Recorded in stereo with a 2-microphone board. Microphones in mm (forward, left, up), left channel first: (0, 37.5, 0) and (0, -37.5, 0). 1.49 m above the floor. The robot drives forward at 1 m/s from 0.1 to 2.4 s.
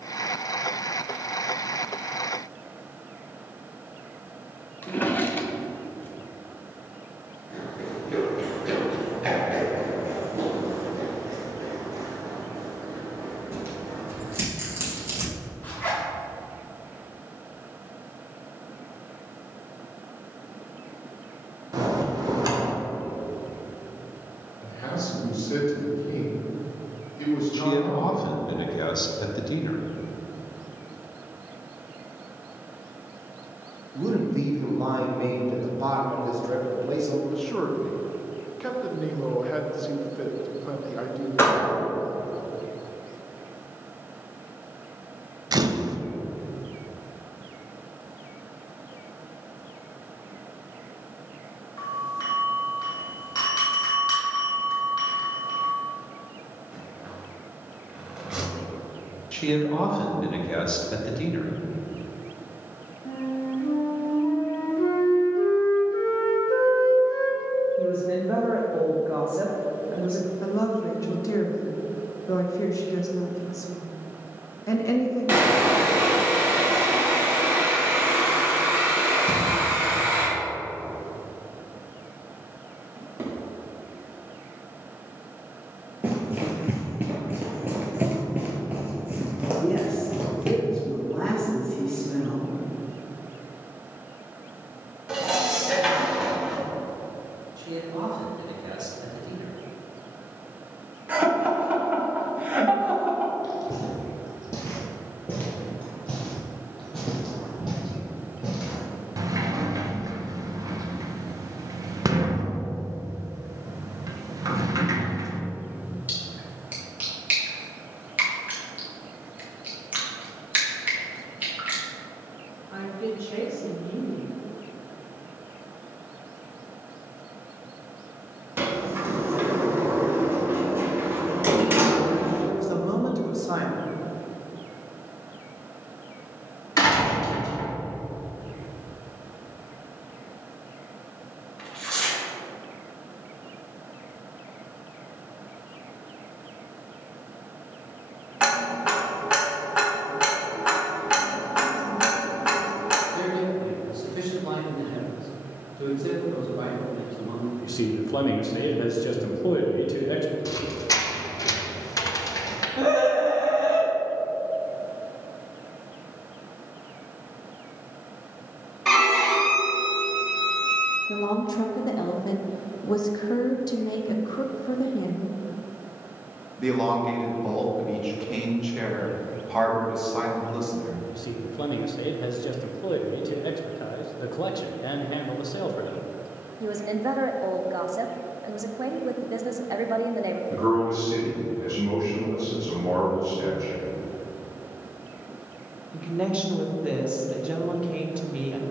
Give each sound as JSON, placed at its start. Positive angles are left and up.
{"t": 4.8, "sound": "a drawer", "side_deg": 25, "distance_m": 0.6}
{"t": 7.5, "sound": "running footsteps", "side_deg": 20, "distance_m": 1.6}
{"t": 13.5, "sound": "tearing paper", "side_deg": -35, "distance_m": 2.5}
{"t": 15.6, "sound": "a zipper", "side_deg": 25, "distance_m": 1.9}
{"t": 21.7, "sound": "a bell", "side_deg": -55, "distance_m": 1.2}
{"t": 24.6, "sound": "a man speaking", "side_deg": 50, "distance_m": 2.5}
{"t": 27.5, "sound": "a man speaking", "side_deg": 70, "distance_m": 0.8}
{"t": 34.0, "sound": "a man speaking", "side_deg": -50, "distance_m": 1.5}
{"t": 37.3, "sound": "a man speaking", "side_deg": 5, "distance_m": 0.9}
{"t": 41.4, "sound": "a door slam", "side_deg": 30, "distance_m": 2.0}
{"t": 45.5, "sound": "a camera shutter", "side_deg": -60, "distance_m": 0.5}
{"t": 51.8, "sound": "a doorbell", "side_deg": 65, "distance_m": 3.0}
{"t": 56.7, "sound": "a rattle", "side_deg": -10, "distance_m": 1.6}
{"t": 59.3, "sound": "a man speaking", "side_deg": 15, "distance_m": 1.5}
{"t": 63.0, "sound": "a flute", "side_deg": 65, "distance_m": 1.6}
{"t": 67.8, "sound": "a woman speaking", "side_deg": -30, "distance_m": 0.8}
{"t": 70.4, "sound": "a woman speaking", "side_deg": 50, "distance_m": 1.2}
{"t": 75.3, "sound": "sawing", "side_deg": -25, "distance_m": 2.0}
{"t": 79.3, "sound": "a thud", "side_deg": 30, "distance_m": 3.0}
{"t": 83.0, "sound": "a drawer", "side_deg": -35, "distance_m": 2.0}
{"t": 86.0, "sound": "running footsteps", "side_deg": -25, "distance_m": 1.9}
{"t": 89.5, "sound": "a woman speaking", "side_deg": 10, "distance_m": 2.5}
{"t": 95.1, "sound": "dishes clattering", "side_deg": -10, "distance_m": 1.3}
{"t": 97.6, "sound": "a man speaking", "side_deg": -65, "distance_m": 1.7}
{"t": 101.1, "sound": "laughter", "side_deg": -20, "distance_m": 1.5}
{"t": 103.4, "sound": "footsteps", "side_deg": 55, "distance_m": 2.5}
{"t": 109.2, "sound": "a sliding door", "side_deg": -50, "distance_m": 0.6}
{"t": 116.1, "sound": "a splash", "side_deg": -20, "distance_m": 2.0}
{"t": 122.7, "sound": "a woman speaking", "side_deg": -30, "distance_m": 1.3}
{"t": 128.6, "sound": "a sliding door", "side_deg": -30, "distance_m": 0.8}
{"t": 132.5, "sound": "a man speaking", "side_deg": -50, "distance_m": 1.1}
{"t": 136.8, "sound": "a door slam", "side_deg": 50, "distance_m": 2.5}
{"t": 141.6, "sound": "tearing paper", "side_deg": 10, "distance_m": 2.0}
{"t": 148.4, "sound": "ticking", "side_deg": -15, "distance_m": 1.7}
{"t": 153.1, "sound": "a man speaking", "side_deg": -70, "distance_m": 1.9}
{"t": 157.6, "sound": "a man speaking", "side_deg": 55, "distance_m": 1.1}
{"t": 160.4, "sound": "a squeak", "side_deg": 50, "distance_m": 0.7}
{"t": 162.8, "sound": "a scream", "side_deg": -60, "distance_m": 2.0}
{"t": 168.8, "sound": "a violin", "side_deg": 5, "distance_m": 2.0}
{"t": 171.1, "sound": "a woman speaking", "side_deg": 65, "distance_m": 0.6}
{"t": 176.6, "sound": "a man speaking", "side_deg": -5, "distance_m": 1.6}
{"t": 181.1, "sound": "a man speaking", "side_deg": 65, "distance_m": 0.8}
{"t": 186.6, "sound": "a woman speaking", "side_deg": -50, "distance_m": 0.6}
{"t": 190.5, "sound": "a man speaking", "side_deg": -50, "distance_m": 1.8}
{"t": 195.9, "sound": "a woman speaking", "side_deg": -15, "distance_m": 1.1}